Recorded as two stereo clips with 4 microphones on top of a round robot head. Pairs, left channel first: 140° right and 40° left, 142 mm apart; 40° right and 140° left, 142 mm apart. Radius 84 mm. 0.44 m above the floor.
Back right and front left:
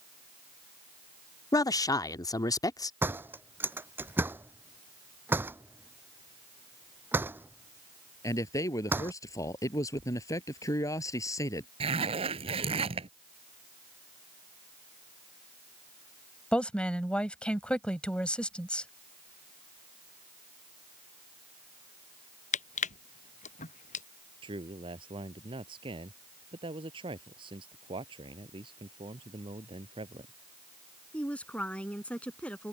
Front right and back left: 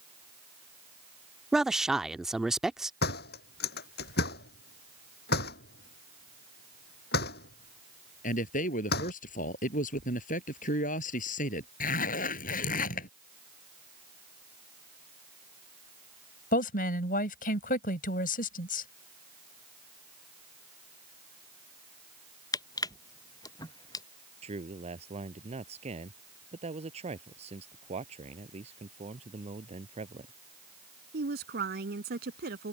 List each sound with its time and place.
1.5 s a man speaking: 135° right
3.0 s a door slam: 35° right
8.2 s a man speaking: 75° right
11.8 s a zipper: 10° right
16.5 s a woman speaking: 60° right
22.5 s crushing: 105° right
24.4 s a man speaking: 95° left
31.1 s a woman speaking: 135° left